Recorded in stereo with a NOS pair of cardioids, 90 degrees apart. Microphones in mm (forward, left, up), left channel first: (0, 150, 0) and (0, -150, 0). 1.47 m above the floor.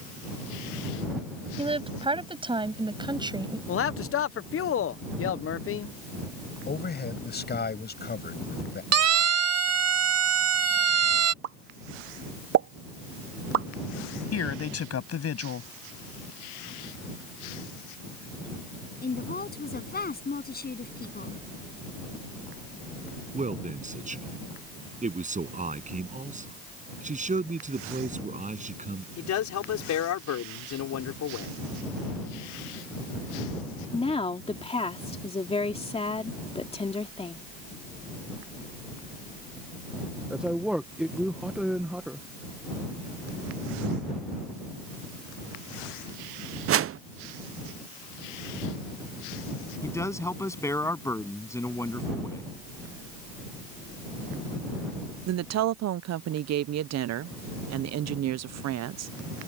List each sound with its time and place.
1.6 s a woman speaking: 20° right; by 3.6 s 15° right
3.7 s a man speaking: 45° left
6.7 s a man speaking: 35° left
8.9 s a siren: 55° right
11.4 s a pop: 50° right
14.3 s a man speaking: 55° left
19.0 s a woman speaking: 30° left
23.3 s a man speaking: 25° right
29.2 s a man speaking: 70° left
33.9 s a woman speaking: 20° left
40.3 s a man speaking: 5° right
46.7 s a whoosh: 50° right
49.8 s a man speaking: 10° left
55.3 s a woman speaking: 60° right